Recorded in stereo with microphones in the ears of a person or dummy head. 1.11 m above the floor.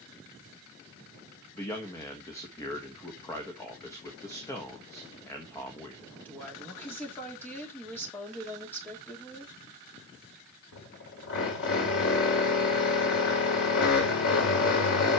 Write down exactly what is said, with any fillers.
The young man disappeared into a private office with the stones, and Tom waited. Do I look as if I did? He responded unexpectedly.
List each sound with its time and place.
1.5 s a man speaking: 15° left (ahead or behind), 1.5 m
6.2 s a woman speaking: 15° left (ahead or behind), 3 m
10.7 s a drill: 75° left (ahead or behind), 2.5 m